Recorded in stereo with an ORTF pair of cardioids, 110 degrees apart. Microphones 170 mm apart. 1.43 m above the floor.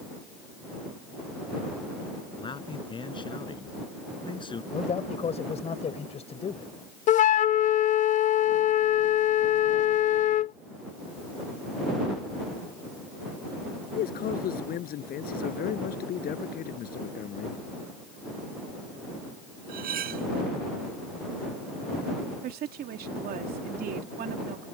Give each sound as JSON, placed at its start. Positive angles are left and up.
{"t": 2.4, "sound": "a man speaking", "azimuth_deg": 30}
{"t": 4.7, "sound": "a man speaking", "azimuth_deg": 40}
{"t": 7.1, "sound": "a flute", "azimuth_deg": 50}
{"t": 13.9, "sound": "a man speaking", "azimuth_deg": 65}
{"t": 19.7, "sound": "cutlery clinking", "azimuth_deg": -60}
{"t": 22.4, "sound": "a woman speaking", "azimuth_deg": -65}